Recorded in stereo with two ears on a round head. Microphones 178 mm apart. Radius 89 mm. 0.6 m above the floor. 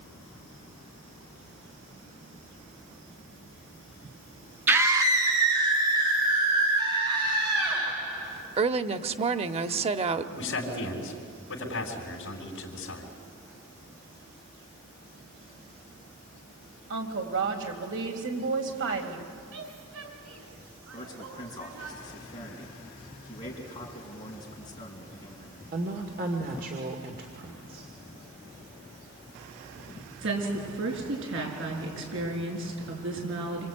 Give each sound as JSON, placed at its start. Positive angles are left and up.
{"t": 4.7, "sound": "a scream", "side_deg": -10, "distance_m": 0.7}
{"t": 8.6, "sound": "a woman speaking", "side_deg": -30, "distance_m": 1.0}
{"t": 10.4, "sound": "a man speaking", "side_deg": 60, "distance_m": 4.0}
{"t": 16.9, "sound": "a woman speaking", "side_deg": -65, "distance_m": 3.5}
{"t": 19.5, "sound": "a woman speaking", "side_deg": -75, "distance_m": 9.0}
{"t": 20.9, "sound": "a man speaking", "side_deg": 20, "distance_m": 6.0}
{"t": 25.7, "sound": "a woman speaking", "side_deg": -45, "distance_m": 2.5}
{"t": 30.2, "sound": "a woman speaking", "side_deg": -65, "distance_m": 7.0}